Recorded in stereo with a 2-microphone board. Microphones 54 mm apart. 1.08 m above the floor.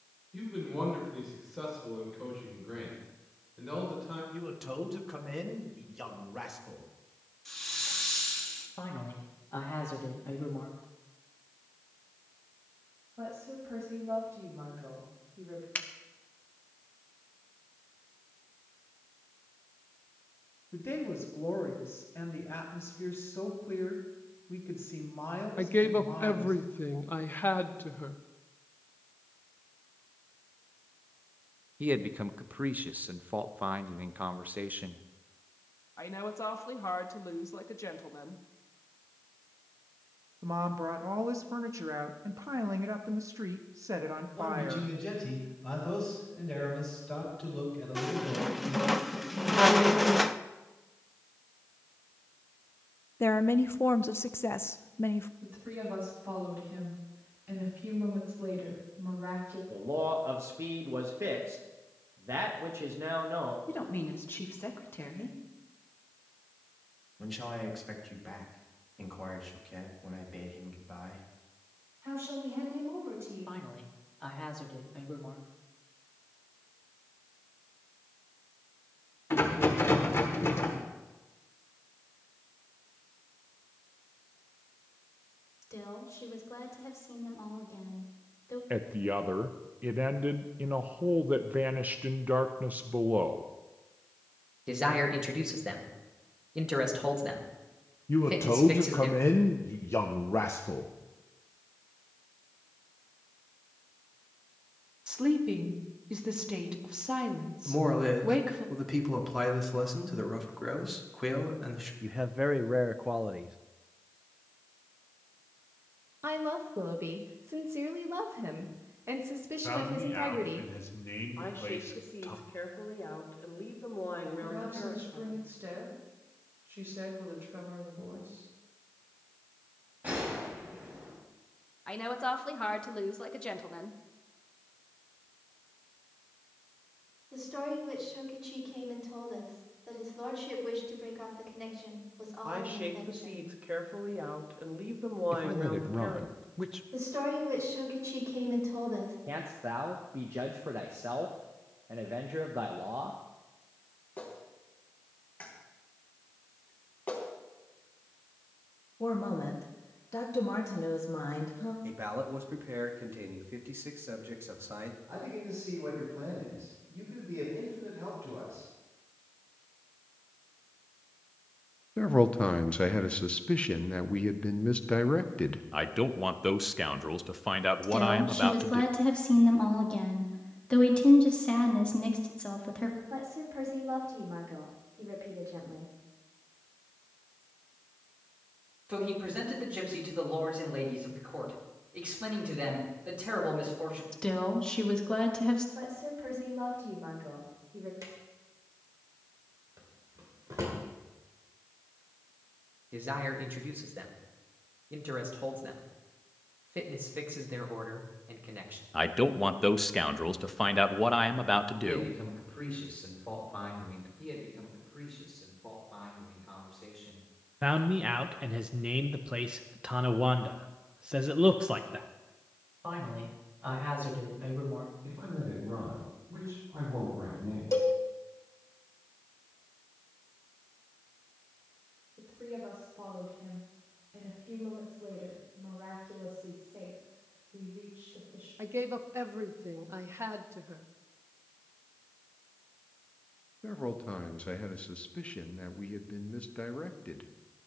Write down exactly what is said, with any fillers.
You've been wonderfully successful in coaching Grant, and all the time. You were told to come in, you young rascal. Finally, I hazarded a remark. But Sir Percy loved you, Marco, he replied. The day was glorious, and the atmosphere so clear we could see miles. I gave up miles. Everything I had to her. He had become capricious and fault-finding in conversation. I know it's awfully hard to lose like a gentleman. The mom brought all his furniture out and, piling it up in the street, set it on fire. On reaching the jetty, Athos and Aramis stopped to look at a little boy. There are many forms of success. Many. The three of us followed him, and a few moments later, miraculous. The law of speed was fixed. That which is now known. You don't mean as chief secretary? When shall I expect you back? Inquired Chouquet when I bade him goodbye. How shall we hand him over to you? Finally, I hazarded a remark. Still, she was glad to have seen them all again. Though at the other, it ended in a hole that vanished in darkness below. Desire introduces them. Interest holds them. You were told to come in, you young rascal. Sleeping is the state of silence. The moral is, wakeful. Will the people apply this lesson to the ruffed grouse, quail, and the sh- You have very rare qualities. I love Willoughby, sincerely love him, and suspicion of his integrity. I shake the seeds carefully out and leave them lying where I can spring instead, she said with a tremor in voice. I know it's awfully hard to lose like a gentleman. The story which Chokichi came and told us, that his lordship wished to break off the connection, was all I shake invention. The seeds carefully out and leave them lying if I let it run, which the story which Chokichi came and told us. Canst thou be judge for thyself, an avenger of thy law? For a moment, Doctor Martineau's mind. Huh? A ballot was prepared containing fifty-six subjects of science. I begin to see what your plan is. You could be of infinite help to us. Several times I had a suspicion that we had been misdirected. I don't want those scoundrels to find out Still, what I am about to do. She was glad to have seen them all again, though a tinge of sadness mixed itself with her. But Sir Percy loved you, Margot, he repeated gently. So he presented the gypsy to the lords and ladies of the court, explaining to them the terrible misfortune. Still, she was glad to have. But Sir Percy loved you, Margot, he repeated. Desire introduces them. Interest holds them. Fitness fixes their order and connection. I don't want those scoundrels to find out what I am about to do. He had become capricious and fault-finding. He had become capricious and fault-finding in conversation. Found me out and has named the place Tonawanda. Says it looks like that. Finally, I hazarded a remark. If I let it run, which I won't right now. The three of us followed him, and a few moments later, miraculously safe, we reached the fish. I gave up everything I had to her. Several times I had a suspicion that we had been misdirected.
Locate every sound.
0.3 s a man speaking: 5° right (ahead or behind), 3 m
4.3 s a man speaking: 5° right (ahead or behind), 1.9 m
7.5 s a hiss: 5° left (ahead or behind), 2 m
8.8 s a woman speaking: 55° left (ahead or behind), 1.8 m
13.2 s a woman speaking: 60° right (ahead or behind), 5 m
15.8 s a finger snap: 25° left (ahead or behind), 0.8 m
20.7 s a woman speaking: 50° left (ahead or behind), 2.5 m
25.6 s a woman speaking: 40° left (ahead or behind), 0.8 m
31.8 s a man speaking: 30° right (ahead or behind), 0.6 m
36.0 s a woman speaking: 70° left (ahead or behind), 1.0 m
40.4 s a woman speaking: 80° right, 1.1 m
44.4 s a man speaking: 15° left (ahead or behind), 5.5 m
48.0 s a squeak: centre (ahead or behind), 0.5 m
53.2 s a woman speaking: 50° left (ahead or behind), 0.5 m
55.4 s a woman speaking: 40° right (ahead or behind), 7.5 m
59.7 s a man speaking: 60° right (ahead or behind), 1.5 m
63.7 s a woman speaking: 45° left (ahead or behind), 1.8 m
67.2 s a man speaking: 5° left (ahead or behind), 2.5 m
72.0 s a woman speaking: 55° right (ahead or behind), 7.5 m
73.5 s a woman speaking: 5° left (ahead or behind), 2.5 m
79.3 s a rattle: 50° left (ahead or behind), 1.7 m
85.6 s a woman speaking: 75° left (ahead or behind), 3 m
88.7 s a man speaking: 30° right (ahead or behind), 0.7 m
94.7 s a man speaking: 15° right (ahead or behind), 1.9 m
98.1 s a man speaking: 55° left (ahead or behind), 0.7 m
105.1 s a woman speaking: 20° right (ahead or behind), 1.8 m
107.7 s a man speaking: 5° right (ahead or behind), 1.8 m
112.0 s a man speaking: 15° right (ahead or behind), 0.5 m
116.2 s a woman speaking: 50° right (ahead or behind), 1.4 m
119.6 s a man speaking: 55° left (ahead or behind), 1.5 m
121.4 s a woman speaking: 50° left (ahead or behind), 3 m
124.4 s a woman speaking: 50° right (ahead or behind), 4.5 m
130.0 s a gunshot: 30° right (ahead or behind), 6 m
131.9 s a woman speaking: 15° left (ahead or behind), 1.0 m
137.3 s a woman speaking: 10° right (ahead or behind), 6 m
142.4 s a woman speaking: 30° right (ahead or behind), 1.6 m
145.3 s a man speaking: 10° right (ahead or behind), 1.0 m
146.9 s a woman speaking: 70° right (ahead or behind), 4 m
149.3 s a man speaking: 55° right (ahead or behind), 1.0 m
154.2 s a clap: 30° left (ahead or behind), 3 m
159.0 s a woman speaking: 70° left (ahead or behind), 1.9 m
161.8 s a man speaking: 50° right (ahead or behind), 1.6 m
165.1 s a man speaking: 65° right (ahead or behind), 8.5 m
172.0 s a man speaking: 20° left (ahead or behind), 0.7 m
175.7 s a man speaking: 5° right (ahead or behind), 0.6 m
177.8 s a woman speaking: 20° left (ahead or behind), 1.8 m
183.1 s a woman speaking: 80° right, 3 m
188.9 s a man speaking: 25° right (ahead or behind), 4 m
194.1 s a woman speaking: 15° left (ahead or behind), 1.6 m
195.8 s a woman speaking: 60° right (ahead or behind), 3.5 m
198.0 s a drawer: 80° right, 2.5 m
202.9 s a man speaking: 35° right (ahead or behind), 1.9 m
208.9 s a man speaking: 5° left (ahead or behind), 0.7 m
211.8 s a man speaking: 20° left (ahead or behind), 3 m
214.2 s a man speaking: centre (ahead or behind), 3 m
217.6 s a man speaking: 15° right (ahead or behind), 0.7 m
222.8 s a woman speaking: 40° right (ahead or behind), 5.5 m
225.0 s a man speaking: 70° right (ahead or behind), 7.5 m
227.7 s a cowbell: 70° left (ahead or behind), 2.5 m
232.2 s a woman speaking: 50° right (ahead or behind), 3 m
238.6 s a woman speaking: 55° right (ahead or behind), 1.0 m
243.6 s a man speaking: 20° left (ahead or behind), 1.0 m